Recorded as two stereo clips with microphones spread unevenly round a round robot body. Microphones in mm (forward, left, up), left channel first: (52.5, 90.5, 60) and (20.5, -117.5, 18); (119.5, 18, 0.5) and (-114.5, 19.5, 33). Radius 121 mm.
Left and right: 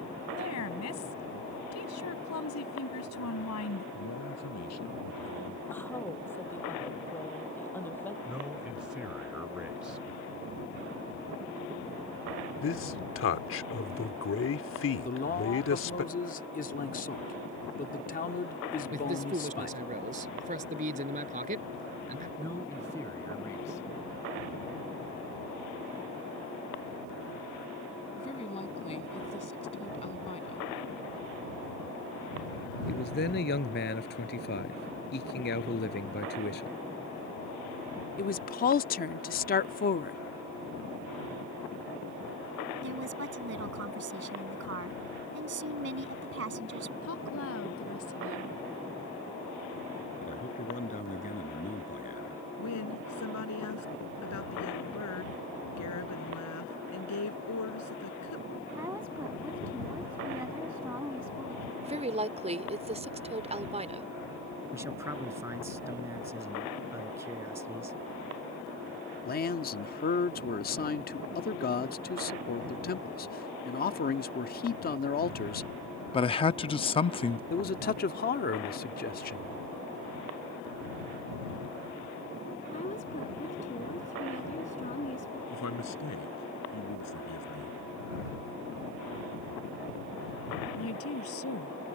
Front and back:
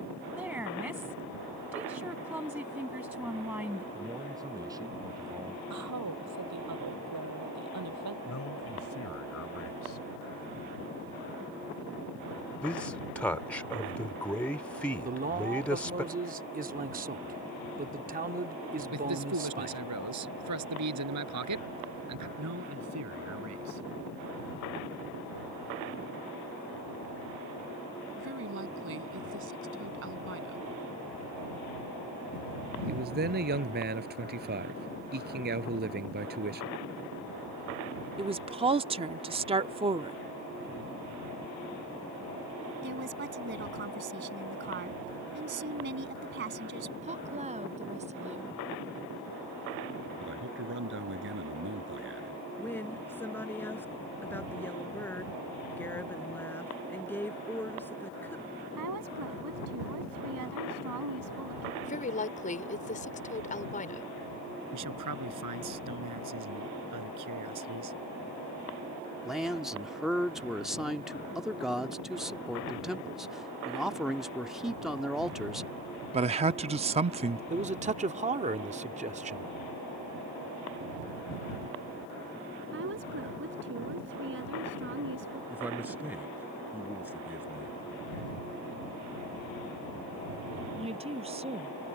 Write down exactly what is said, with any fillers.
There, miss. Teach your clumsy fingers to unwind. More information will belong. Oh, said the other girl with the unaffected. No inferior race. This touch of the gray feet the law made a of Moses is like salt, but the Talmud is with bone this foolishness I rose, thrust the beads into my pocket, and no inferior race. Very likely it's the six-toed albino. He was then a young man of twenty-five, eking out a living by tuition. It was Paul's turn to start forward. There was but a little conversation in the car, and soon many of the passengers talk loud the rest of them. But I hope to run down again in a month, Leanna. When somebody asked about the yellow bird, Garabin laughed and gave orders that they couldn't. I was brought with two or three other strong, useful. Very likely it's the six-toed albino. We shall probably find stone axes and other curiosities. Lands and herds were assigned to other gods to support their temples, and offerings were heaped on their altars. But I had to do something. There was a touch of horror in the suggestion. I was brought with two or three other strong, useful. If I mistake, you will forgive me. My dear sir,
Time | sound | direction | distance
0.4 | a woman speaking | 95° left | ?
3.9 | a man speaking | 105° left | ?
5.7 | a woman speaking | 165° left | ?
8.2 | a man speaking | 15° right | ?
12.6 | a man speaking | 75° left | ?
15.0 | a man speaking | 130° left | ?
18.9 | a man speaking | 160° right | ?
22.4 | a man speaking | 160° left | ?
28.2 | a woman speaking | 145° left | ?
32.9 | a man speaking | 130° left | ?
38.2 | a woman speaking | 115° left | ?
42.8 | a woman speaking | 130° right | ?
47.0 | a woman speaking | 115° left | ?
50.2 | a man speaking | 140° left | ?
52.6 | a woman speaking | 80° left | ?
58.8 | a woman speaking | straight behind | ?
61.8 | a woman speaking | 50° right | ?
64.7 | a man speaking | straight behind | ?
69.2 | a man speaking | 80° left | ?
76.1 | a man speaking | 135° left | ?
77.5 | a man speaking | 120° left | ?
82.7 | a woman speaking | 140° left | ?
85.5 | a man speaking | 95° left | ?
90.7 | a woman speaking | 115° left | ?